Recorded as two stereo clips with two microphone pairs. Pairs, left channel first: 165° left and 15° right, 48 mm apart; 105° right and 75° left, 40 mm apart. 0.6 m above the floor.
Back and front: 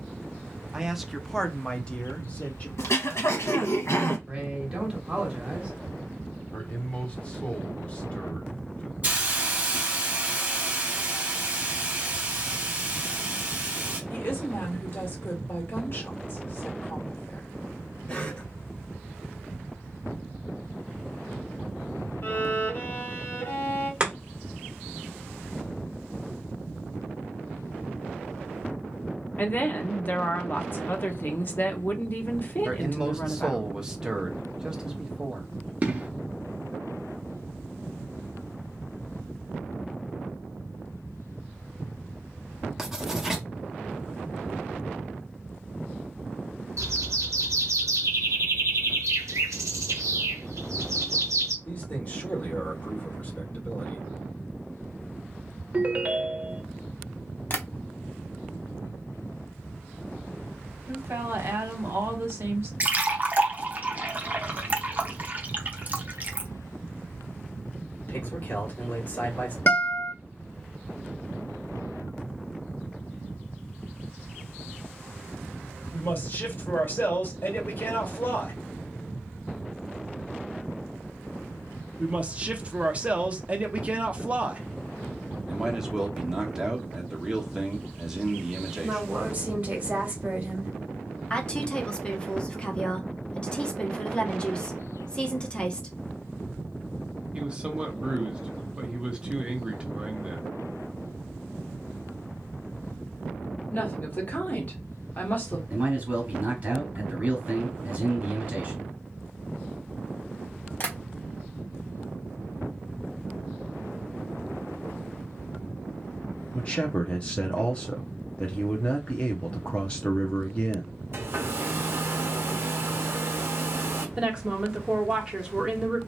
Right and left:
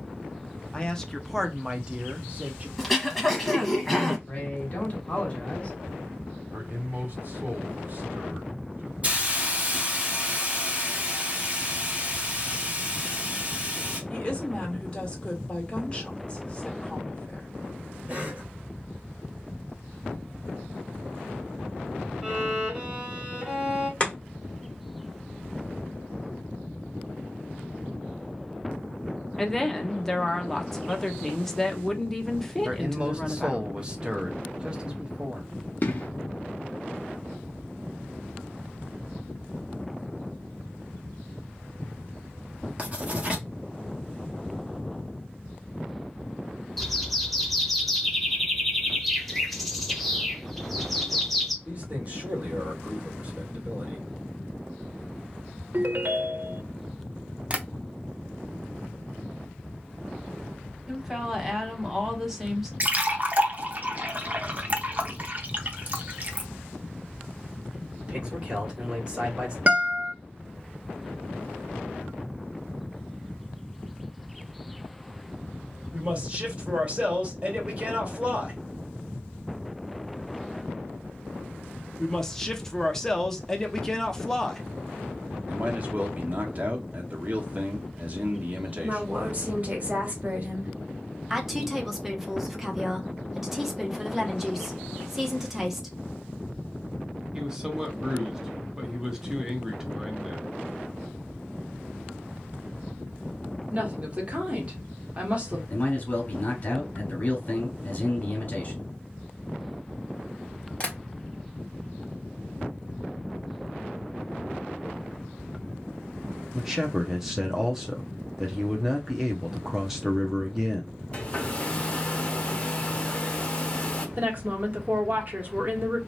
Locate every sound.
0.7 s a man speaking: 70° right, 0.6 m; by 2.7 s 115° left, 0.9 m
2.8 s throat clearing: 170° left, 1.0 m
4.3 s a man speaking: 70° right, 1.6 m
6.5 s a man speaking: 105° left, 1.5 m
9.0 s a hiss: 35° left, 1.9 m
14.1 s a woman speaking: 165° right, 1.8 m
18.1 s a cough: 105° left, 1.8 m
22.2 s a violin: 145° left, 1.8 m
24.0 s chopping: 65° right, 1.5 m
29.4 s a woman speaking: straight behind, 0.8 m
32.6 s a man speaking: 45° left, 1.0 m
35.8 s an explosion: 65° right, 0.9 m
42.8 s writing: 60° left, 1.2 m
46.8 s a bird: 15° right, 0.8 m
51.6 s a man speaking: 115° left, 1.7 m
55.7 s a ringtone: 45° left, 0.6 m
57.5 s tapping: 125° left, 0.7 m
60.9 s a woman speaking: 5° right, 1.3 m
62.8 s a splash: 35° left, 0.7 m
68.1 s a man speaking: 135° left, 1.7 m
69.7 s a guitar: 130° left, 1.3 m
75.9 s a man speaking: 130° left, 1.9 m
82.0 s a man speaking: 30° right, 0.7 m
85.5 s a man speaking: 55° left, 1.1 m
88.8 s a woman speaking: 35° left, 1.6 m
91.3 s a woman speaking: 140° left, 0.9 m
97.3 s a man speaking: 20° left, 1.0 m
103.7 s a woman speaking: 125° left, 1.7 m
105.7 s a man speaking: 65° right, 1.7 m
110.8 s tapping: 155° right, 1.3 m
116.5 s a man speaking: 140° left, 0.6 m
121.1 s a hair dryer: 45° right, 0.7 m
124.2 s a woman speaking: 50° left, 1.1 m